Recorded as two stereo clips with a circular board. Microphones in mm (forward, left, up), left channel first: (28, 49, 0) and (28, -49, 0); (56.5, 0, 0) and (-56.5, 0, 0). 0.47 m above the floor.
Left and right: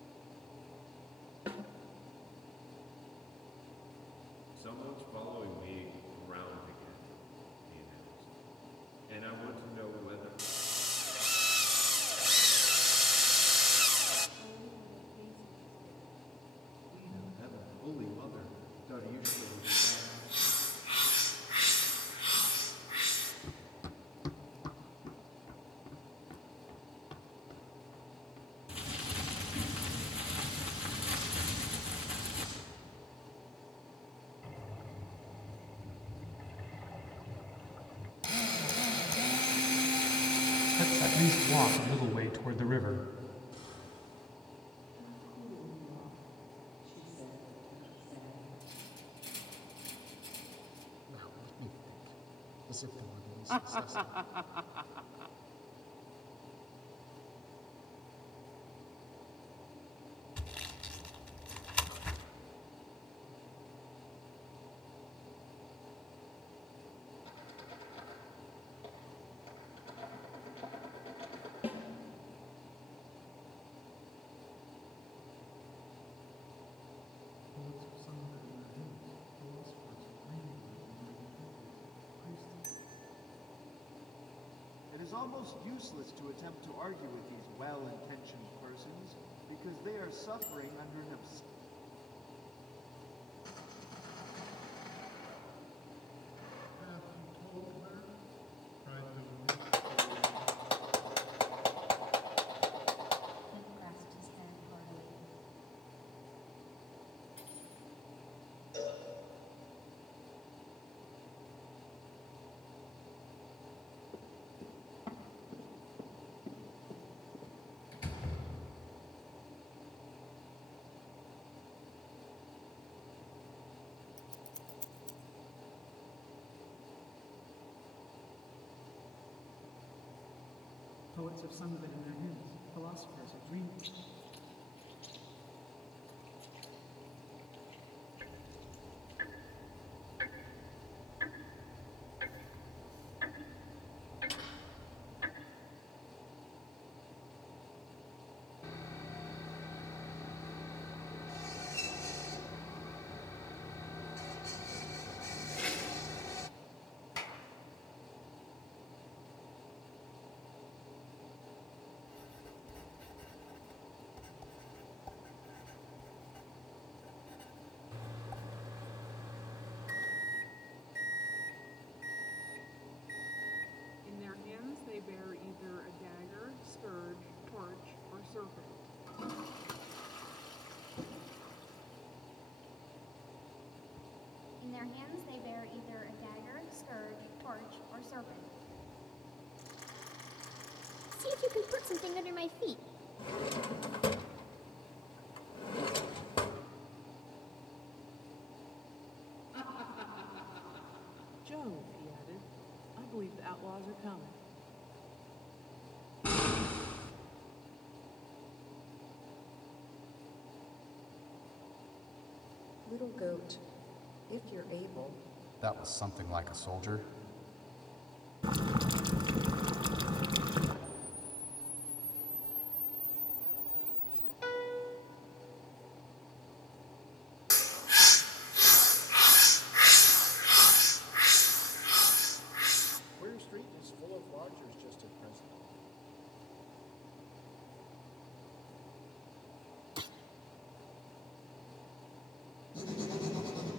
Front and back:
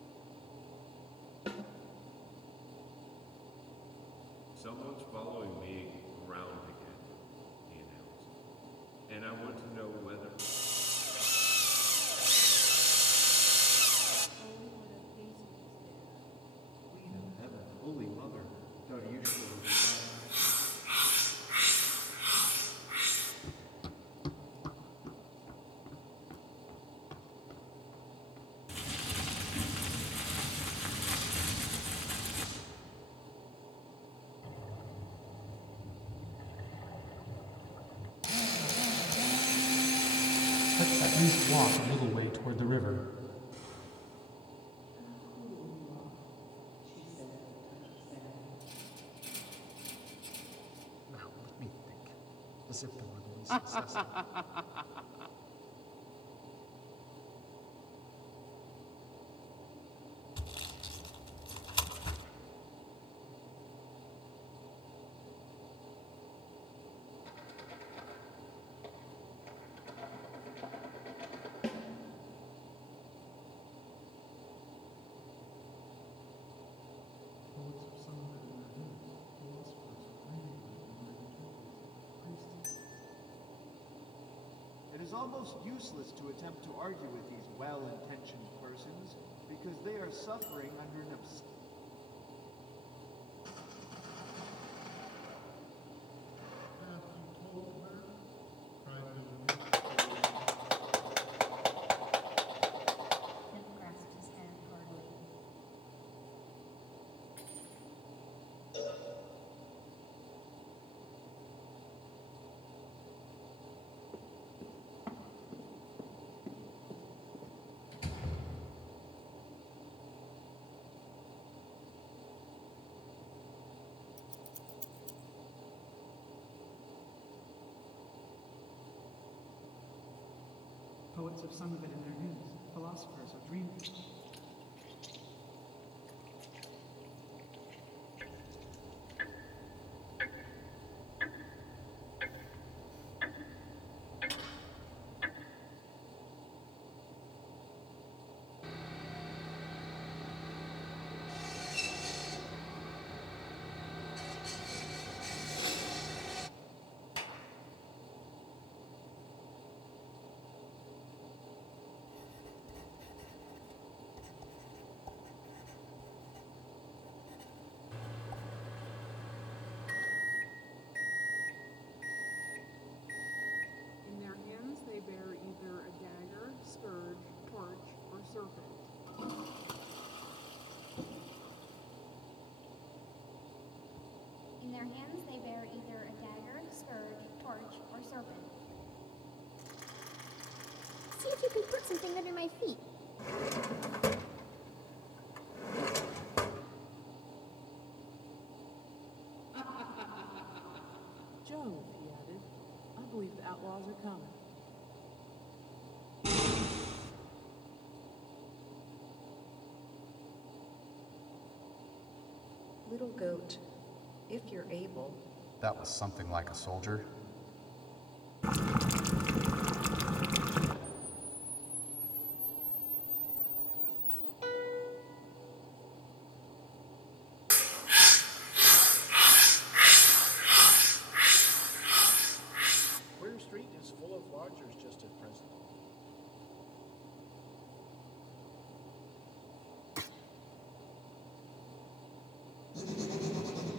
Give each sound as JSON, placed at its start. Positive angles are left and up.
{"t": 1.5, "sound": "a snare drum", "azimuth_deg": -165, "distance_m": 1.9}
{"t": 4.6, "sound": "a man speaking", "azimuth_deg": 90, "distance_m": 5.0}
{"t": 10.4, "sound": "a drill", "azimuth_deg": 180, "distance_m": 1.2}
{"t": 14.4, "sound": "a woman speaking", "azimuth_deg": 85, "distance_m": 3.5}
{"t": 16.9, "sound": "a man speaking", "azimuth_deg": 75, "distance_m": 4.5}
{"t": 19.2, "sound": "a bird", "azimuth_deg": 110, "distance_m": 2.5}
{"t": 23.4, "sound": "running footsteps", "azimuth_deg": 20, "distance_m": 0.7}
{"t": 28.7, "sound": "crumpling", "azimuth_deg": 90, "distance_m": 7.5}
{"t": 34.4, "sound": "breathing", "azimuth_deg": 20, "distance_m": 1.4}
{"t": 38.2, "sound": "a drill", "azimuth_deg": 50, "distance_m": 4.5}
{"t": 40.8, "sound": "a man speaking", "azimuth_deg": 40, "distance_m": 3.0}
{"t": 43.5, "sound": "an explosion", "azimuth_deg": 115, "distance_m": 5.0}
{"t": 44.9, "sound": "a woman speaking", "azimuth_deg": 85, "distance_m": 9.0}
{"t": 48.6, "sound": "a rattle", "azimuth_deg": 130, "distance_m": 4.5}
{"t": 51.1, "sound": "a man speaking", "azimuth_deg": -125, "distance_m": 1.9}
{"t": 53.5, "sound": "laughter", "azimuth_deg": -120, "distance_m": 0.7}
{"t": 60.4, "sound": "sawing", "azimuth_deg": 15, "distance_m": 1.4}
{"t": 67.2, "sound": "a squeak", "azimuth_deg": 105, "distance_m": 6.0}
{"t": 71.6, "sound": "a snare drum", "azimuth_deg": 85, "distance_m": 4.5}
{"t": 77.5, "sound": "a man speaking", "azimuth_deg": 55, "distance_m": 6.0}
{"t": 82.6, "sound": "a bell", "azimuth_deg": 130, "distance_m": 3.0}
{"t": 84.9, "sound": "a man speaking", "azimuth_deg": 135, "distance_m": 2.5}
{"t": 90.4, "sound": "a bicycle bell", "azimuth_deg": 130, "distance_m": 4.5}
{"t": 93.5, "sound": "sawing", "azimuth_deg": 135, "distance_m": 4.0}
{"t": 96.8, "sound": "a man speaking", "azimuth_deg": 50, "distance_m": 7.0}
{"t": 99.5, "sound": "a clap", "azimuth_deg": 95, "distance_m": 2.0}
{"t": 103.5, "sound": "a woman speaking", "azimuth_deg": 65, "distance_m": 2.5}
{"t": 107.4, "sound": "cutlery clinking", "azimuth_deg": 105, "distance_m": 4.5}
{"t": 108.7, "sound": "a cowbell", "azimuth_deg": 45, "distance_m": 10.0}
{"t": 114.1, "sound": "running footsteps", "azimuth_deg": 105, "distance_m": 4.0}
{"t": 117.9, "sound": "a door slam", "azimuth_deg": 50, "distance_m": 5.0}
{"t": 124.2, "sound": "scissors", "azimuth_deg": 45, "distance_m": 3.0}
{"t": 131.1, "sound": "a man speaking", "azimuth_deg": 100, "distance_m": 4.0}
{"t": 133.8, "sound": "chewing", "azimuth_deg": 85, "distance_m": 5.0}
{"t": 138.2, "sound": "ticking", "azimuth_deg": -110, "distance_m": 1.3}
{"t": 144.3, "sound": "a snare drum", "azimuth_deg": 75, "distance_m": 7.0}
{"t": 148.6, "sound": "sawing", "azimuth_deg": 90, "distance_m": 0.7}
{"t": 155.5, "sound": "a whoosh", "azimuth_deg": 20, "distance_m": 2.0}
{"t": 157.2, "sound": "a clap", "azimuth_deg": 40, "distance_m": 2.5}
{"t": 162.1, "sound": "writing", "azimuth_deg": 160, "distance_m": 3.5}
{"t": 167.9, "sound": "a microwave", "azimuth_deg": -105, "distance_m": 1.0}
{"t": 174.1, "sound": "a woman speaking", "azimuth_deg": -20, "distance_m": 1.3}
{"t": 179.1, "sound": "a toilet flushing", "azimuth_deg": 45, "distance_m": 2.0}
{"t": 184.6, "sound": "a woman speaking", "azimuth_deg": 45, "distance_m": 2.5}
{"t": 188.6, "sound": "ticking", "azimuth_deg": 100, "distance_m": 9.5}
{"t": 191.1, "sound": "a woman speaking", "azimuth_deg": -20, "distance_m": 0.8}
{"t": 193.2, "sound": "a drawer", "azimuth_deg": 60, "distance_m": 0.7}
{"t": 199.5, "sound": "laughter", "azimuth_deg": 135, "distance_m": 7.5}
{"t": 201.4, "sound": "a woman speaking", "azimuth_deg": -165, "distance_m": 1.2}
{"t": 206.2, "sound": "an explosion", "azimuth_deg": 165, "distance_m": 1.5}
{"t": 212.9, "sound": "a woman speaking", "azimuth_deg": 95, "distance_m": 1.8}
{"t": 215.6, "sound": "a man speaking", "azimuth_deg": -130, "distance_m": 1.9}
{"t": 218.4, "sound": "boiling", "azimuth_deg": -115, "distance_m": 1.5}
{"t": 220.8, "sound": "a camera shutter", "azimuth_deg": 85, "distance_m": 1.9}
{"t": 224.4, "sound": "a piano", "azimuth_deg": 170, "distance_m": 3.0}
{"t": 227.5, "sound": "a bird", "azimuth_deg": 115, "distance_m": 0.7}
{"t": 233.2, "sound": "a man speaking", "azimuth_deg": 80, "distance_m": 1.6}
{"t": 240.0, "sound": "a gunshot", "azimuth_deg": -120, "distance_m": 0.7}
{"t": 242.7, "sound": "writing", "azimuth_deg": 55, "distance_m": 9.0}